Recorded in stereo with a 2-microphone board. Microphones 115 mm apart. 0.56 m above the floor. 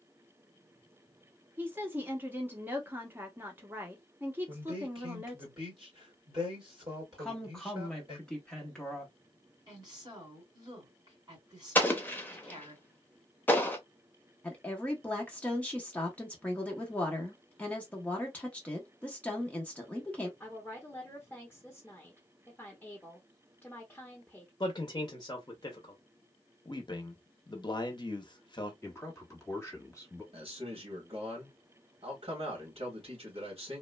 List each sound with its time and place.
1.6 s a woman speaking: 20° right (ahead or behind), 0.8 m
4.5 s a man speaking: 40° right (ahead or behind), 2 m
7.2 s a woman speaking: 5° left (ahead or behind), 1.0 m
9.7 s a woman speaking: 35° right (ahead or behind), 2 m
11.8 s an explosion: 15° left (ahead or behind), 0.6 m
14.4 s a woman speaking: 10° left (ahead or behind), 0.7 m
20.4 s a woman speaking: 10° left (ahead or behind), 1.0 m
24.6 s a man speaking: 35° left (ahead or behind), 0.7 m
26.6 s a man speaking: 40° left (ahead or behind), 0.7 m
28.8 s a man speaking: 25° left (ahead or behind), 1.3 m
30.3 s a man speaking: 55° right (ahead or behind), 1.7 m